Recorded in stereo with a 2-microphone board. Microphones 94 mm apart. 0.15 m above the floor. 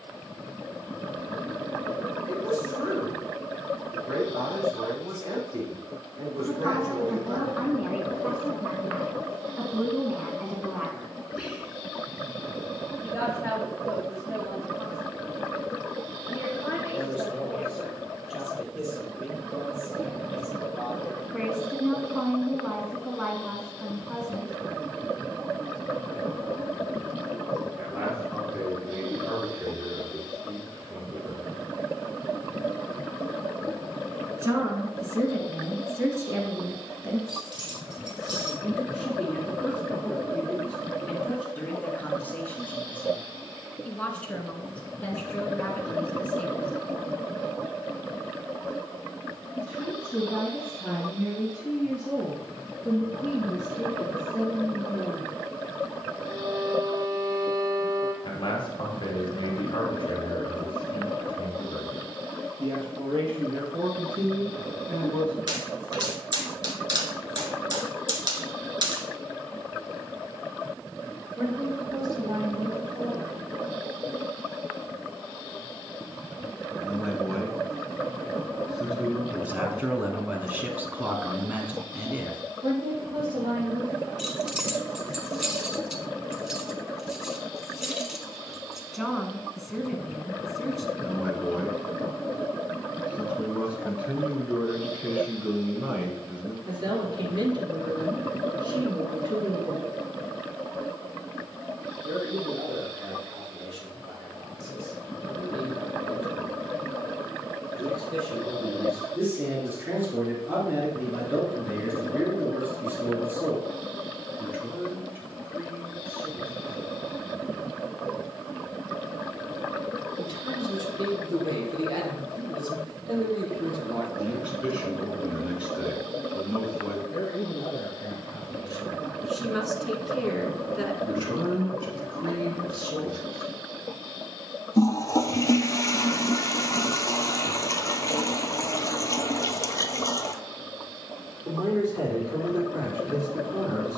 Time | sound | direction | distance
2.3 | a man speaking | 50° right (ahead or behind) | 3.5 m
6.5 | a woman speaking | 15° right (ahead or behind) | 1.8 m
11.4 | whispering | 10° right (ahead or behind) | 1.9 m
13.0 | a woman speaking | 25° right (ahead or behind) | 3.5 m
16.9 | a man speaking | 5° right (ahead or behind) | 3.5 m
21.3 | a woman speaking | 5° right (ahead or behind) | 1.1 m
27.8 | a man speaking | 25° right (ahead or behind) | 2 m
34.4 | a woman speaking | 30° right (ahead or behind) | 2.0 m
37.3 | keys jangling | 55° right (ahead or behind) | 3.5 m
38.6 | a woman speaking | 5° right (ahead or behind) | 1.8 m
41.5 | a man speaking | 20° left (ahead or behind) | 1.3 m
43.8 | a woman speaking | 15° left (ahead or behind) | 1.7 m
49.6 | a woman speaking | 5° right (ahead or behind) | 2.5 m
56.3 | a violin | 45° right (ahead or behind) | 0.8 m
58.2 | a man speaking | 60° left (ahead or behind) | 2.5 m
62.6 | a man speaking | 65° right (ahead or behind) | 3 m
65.5 | a pop | 55° right (ahead or behind) | 2 m
71.4 | a woman speaking | 45° right (ahead or behind) | 3.5 m
76.8 | a man speaking | 5° right (ahead or behind) | 1.3 m
79.3 | a man speaking | 20° right (ahead or behind) | 1.1 m
82.6 | a woman speaking | 55° right (ahead or behind) | 4 m
84.2 | keys jangling | 5° right (ahead or behind) | 1.1 m
88.9 | a woman speaking | centre (ahead or behind) | 1.1 m
91.0 | a man speaking | 15° right (ahead or behind) | 1.3 m
96.7 | a woman speaking | 55° right (ahead or behind) | 3 m
102.0 | a man speaking | 75° right (ahead or behind) | 3.5 m
107.8 | a man speaking | 70° right (ahead or behind) | 3.5 m
109.2 | a man speaking | 20° right (ahead or behind) | 2.5 m
114.4 | a man speaking | 20° right (ahead or behind) | 2.5 m
120.2 | a man speaking | 60° right (ahead or behind) | 2.5 m
124.2 | a man speaking | 15° right (ahead or behind) | 1.9 m
127.1 | a man speaking | 40° left (ahead or behind) | 1.3 m
129.2 | a woman speaking | centre (ahead or behind) | 1.8 m
131.1 | a man speaking | 65° right (ahead or behind) | 3 m
134.8 | a toilet flushing | 35° left (ahead or behind) | 0.5 m
141.4 | a man speaking | 45° right (ahead or behind) | 4.5 m